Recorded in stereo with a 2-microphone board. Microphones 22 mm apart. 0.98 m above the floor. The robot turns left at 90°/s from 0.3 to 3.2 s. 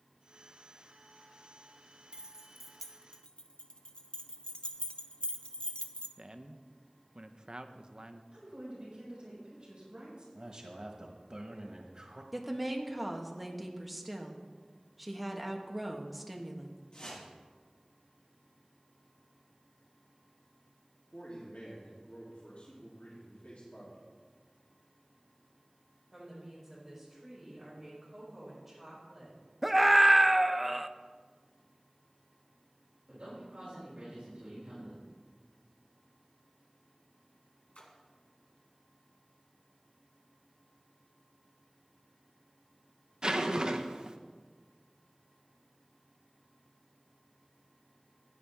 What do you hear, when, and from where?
2.1 s keys jangling: 45° right (ahead or behind), 0.6 m; by 6.1 s 50° left (ahead or behind), 0.6 m
6.2 s a man speaking: 40° right (ahead or behind), 0.7 m
8.3 s a woman speaking: 40° right (ahead or behind), 4 m
10.3 s a man speaking: 45° right (ahead or behind), 1.2 m
12.3 s a woman speaking: centre (ahead or behind), 1.2 m
16.9 s a whoosh: 45° left (ahead or behind), 5 m
21.1 s a man speaking: 70° left (ahead or behind), 2.5 m
26.1 s a woman speaking: 5° right (ahead or behind), 5.5 m
29.6 s a scream: 5° right (ahead or behind), 0.5 m
33.1 s a man speaking: 50° right (ahead or behind), 6 m
37.8 s a splash: 75° left (ahead or behind), 2.5 m
43.2 s a zipper: 35° right (ahead or behind), 0.7 m